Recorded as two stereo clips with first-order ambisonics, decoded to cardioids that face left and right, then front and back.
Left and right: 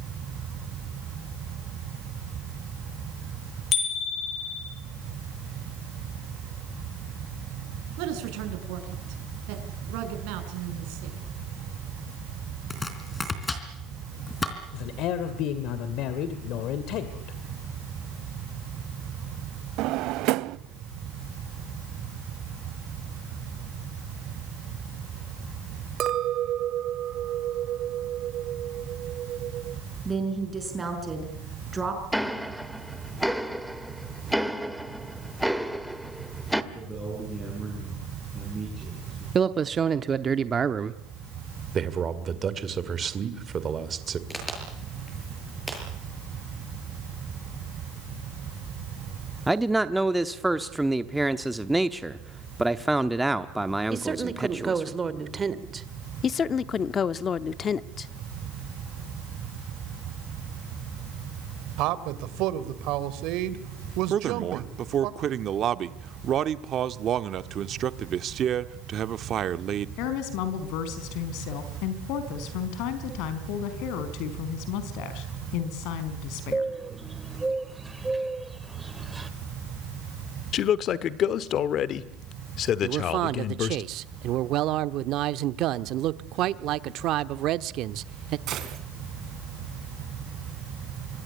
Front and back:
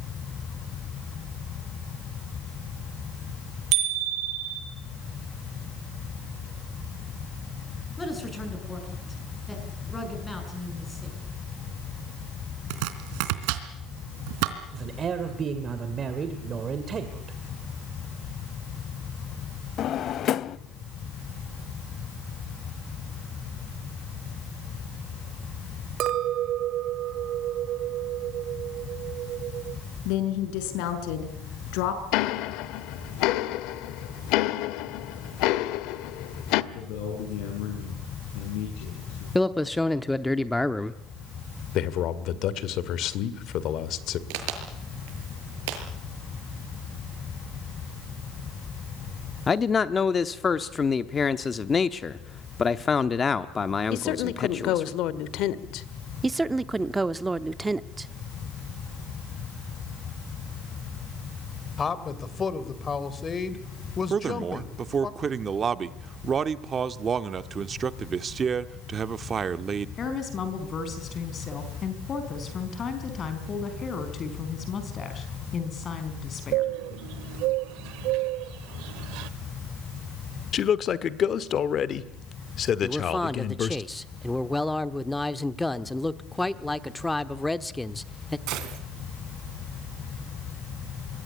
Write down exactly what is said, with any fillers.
Let us return to Portland, that rugged mountain in the sea. With an air of being neither married nor entangled. Then he dismounted, dropped. The bell began ringing, and meeting. Philip was shown into a dirty barroom. They have robbed the Duchess of her sleep for the last six. I did not know this first from the appearances of nature, but I found it out by my uncle's impetuous... He certainly couldn't go as Lord Lieutenant. He certainly couldn't go as Lord Lieutenant. Up at the foot of the palisade was Furthermore, jumping. Before quitting the lobby, Roddy paused long enough to instruct the vestiaire to have a fire laid. Aramis mumbled verses to himself, and Porthos from time to time pulled a hair or two from his mustache in sign of despair. She looks like a ghost already, said the child. We're fond of the chase, and we're well armed with knives and guns, and looked quite like a tribe of redskins.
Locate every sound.
3.7 s a bicycle bell: 150° left, 10 m
8.0 s a man speaking: 80° right, 6.5 m
12.7 s chopping: 170° left, 3.5 m
14.7 s a man speaking: 120° left, 2 m
19.8 s a drawer: 55° right, 0.7 m
26.0 s a clink: 140° right, 1.4 m
30.1 s a woman speaking: 15° right, 5.5 m
32.1 s ticking: straight ahead, 1.4 m
36.7 s a man speaking: 10° right, 7 m
39.4 s a man speaking: 75° right, 0.7 m
41.8 s a man speaking: 30° right, 2 m
44.3 s a crack: 175° left, 6.5 m
49.5 s a man speaking: 15° right, 0.8 m
53.9 s a woman speaking: 20° right, 1.7 m
56.2 s a woman speaking: 110° left, 0.7 m
61.8 s a man speaking: 70° right, 2 m
64.1 s a man speaking: 125° right, 1.0 m
70.0 s a woman speaking: 65° left, 4.5 m
76.5 s a bird: 170° right, 1.2 m
80.5 s a man speaking: 50° left, 1.2 m
82.8 s a man speaking: 80° right, 0.9 m
88.5 s a gunshot: 140° right, 3 m